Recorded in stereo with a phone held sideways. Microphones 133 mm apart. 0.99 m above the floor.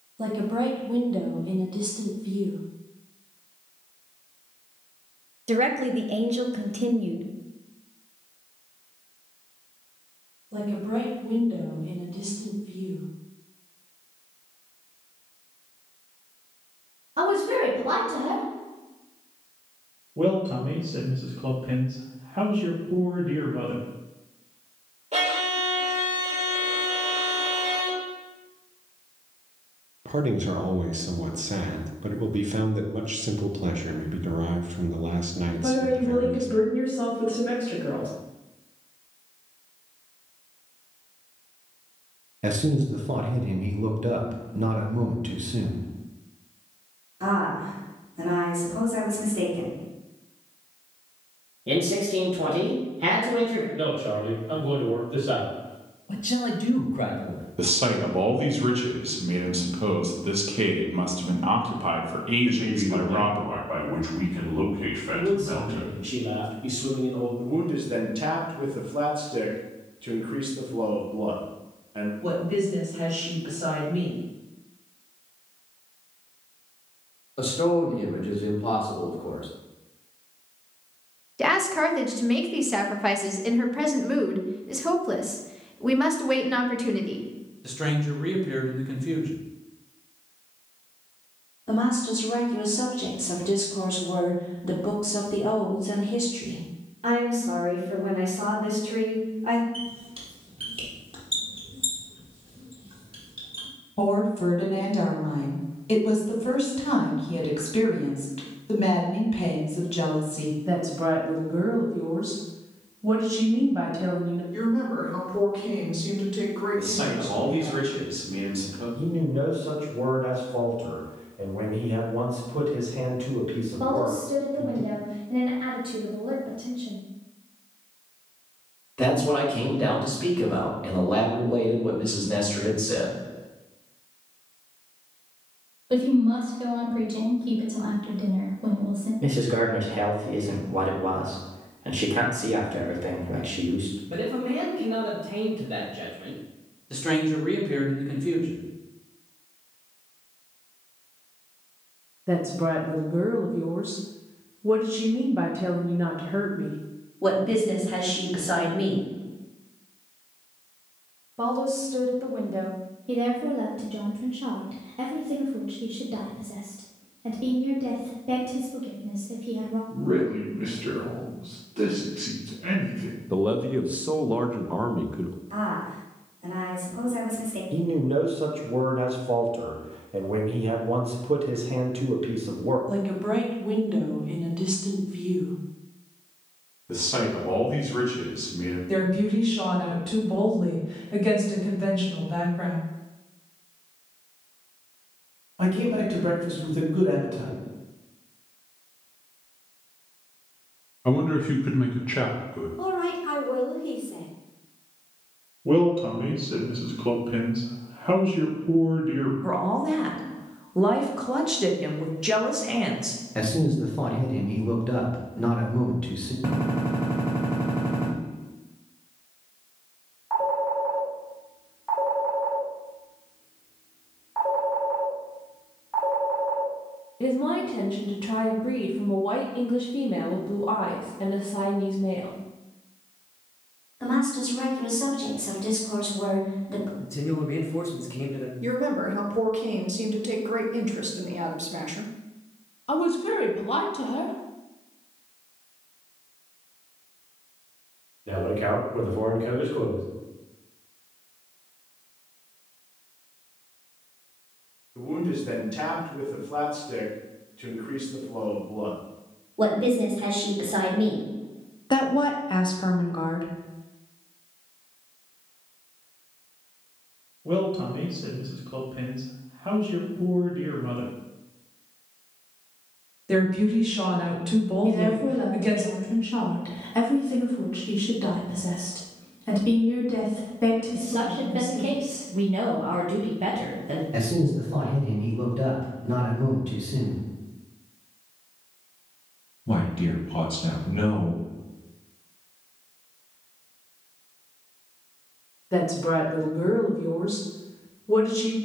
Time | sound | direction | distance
0.2 | a woman speaking | 35° right (ahead or behind) | 0.8 m
5.5 | a woman speaking | 60° right (ahead or behind) | 0.5 m
10.5 | a woman speaking | 55° right (ahead or behind) | 1.9 m
17.2 | a woman speaking | 55° right (ahead or behind) | 1.3 m
20.2 | a man speaking | 60° right (ahead or behind) | 0.9 m
25.1 | a violin | 60° right (ahead or behind) | 1.6 m
30.1 | a man speaking | 65° right (ahead or behind) | 0.6 m
35.6 | a woman speaking | 15° left (ahead or behind) | 1.9 m
42.4 | a man speaking | 70° right (ahead or behind) | 0.7 m
47.2 | a woman speaking | 30° right (ahead or behind) | 2 m
51.7 | a man speaking | 50° right (ahead or behind) | 1.3 m
53.8 | a man speaking | 45° right (ahead or behind) | 1.9 m
56.1 | a man speaking | 75° left (ahead or behind) | 0.9 m
57.6 | a man speaking | 50° right (ahead or behind) | 0.7 m
62.4 | a man speaking | 35° right (ahead or behind) | 2 m
65.1 | a man speaking | 55° right (ahead or behind) | 1.9 m
67.4 | a man speaking | 40° right (ahead or behind) | 1.1 m
72.2 | a woman speaking | 60° right (ahead or behind) | 2.0 m
77.4 | a man speaking | 45° left (ahead or behind) | 1.0 m
81.4 | a woman speaking | 5° right (ahead or behind) | 0.6 m
87.6 | a man speaking | centre (ahead or behind) | 0.9 m
91.7 | a woman speaking | 40° left (ahead or behind) | 1.0 m
97.0 | a woman speaking | 60° right (ahead or behind) | 1.7 m
99.7 | a squeak | 45° right (ahead or behind) | 1.1 m
104.0 | a woman speaking | 50° left (ahead or behind) | 1.3 m
110.7 | a woman speaking | 25° right (ahead or behind) | 1.3 m
114.5 | a woman speaking | 5° right (ahead or behind) | 2.5 m
116.8 | a man speaking | 50° right (ahead or behind) | 1.6 m
119.0 | a man speaking | 60° right (ahead or behind) | 1.9 m
123.8 | a woman speaking | 40° right (ahead or behind) | 0.8 m
129.0 | a man speaking | 10° left (ahead or behind) | 1.9 m
135.9 | a woman speaking | 40° right (ahead or behind) | 1.2 m
139.2 | a man speaking | 65° right (ahead or behind) | 1.3 m
144.1 | a man speaking | 60° right (ahead or behind) | 1.2 m
146.9 | a man speaking | 5° left (ahead or behind) | 1.0 m
152.3 | a woman speaking | 20° right (ahead or behind) | 0.5 m
157.2 | a woman speaking | centre (ahead or behind) | 1.7 m
161.4 | a woman speaking | 20° right (ahead or behind) | 1.0 m
163.1 | a woman speaking | 50° right (ahead or behind) | 0.7 m
169.9 | a man speaking | 60° right (ahead or behind) | 0.9 m
173.3 | a man speaking | 10° right (ahead or behind) | 0.5 m
175.5 | a woman speaking | 60° right (ahead or behind) | 1.7 m
177.7 | a man speaking | 50° right (ahead or behind) | 0.8 m
182.9 | a woman speaking | 5° right (ahead or behind) | 1.0 m
186.9 | a man speaking | 20° left (ahead or behind) | 1.7 m
188.9 | a woman speaking | 5° left (ahead or behind) | 2.5 m
195.6 | a man speaking | 55° right (ahead or behind) | 1.9 m
201.1 | a man speaking | 10° left (ahead or behind) | 0.5 m
202.8 | a woman speaking | 35° left (ahead or behind) | 1.1 m
205.7 | a man speaking | 45° right (ahead or behind) | 1.3 m
209.4 | a woman speaking | 5° right (ahead or behind) | 0.8 m
213.3 | a man speaking | 10° left (ahead or behind) | 1.0 m
216.4 | a gunshot | 25° right (ahead or behind) | 1.1 m
220.3 | a phone ringing | centre (ahead or behind) | 1.9 m
227.2 | a woman speaking | 40° left (ahead or behind) | 0.6 m
234.0 | a woman speaking | 5° left (ahead or behind) | 2 m
237.0 | a man speaking | 20° left (ahead or behind) | 0.9 m
238.6 | a woman speaking | 65° right (ahead or behind) | 0.8 m
242.9 | a woman speaking | 50° left (ahead or behind) | 0.7 m
248.3 | a man speaking | 60° right (ahead or behind) | 1.6 m
254.9 | a man speaking | 10° left (ahead or behind) | 2 m
259.6 | a woman speaking | 40° right (ahead or behind) | 1.3 m
261.9 | a woman speaking | 35° left (ahead or behind) | 0.7 m
267.4 | a man speaking | 35° right (ahead or behind) | 1.5 m
273.3 | a woman speaking | 5° right (ahead or behind) | 1.5 m
274.8 | a woman speaking | 15° left (ahead or behind) | 2 m
280.9 | a woman speaking | 60° right (ahead or behind) | 0.7 m
284.1 | a man speaking | 50° right (ahead or behind) | 2 m
289.7 | a man speaking | 40° left (ahead or behind) | 1.2 m
295.7 | a woman speaking | 25° left (ahead or behind) | 1.2 m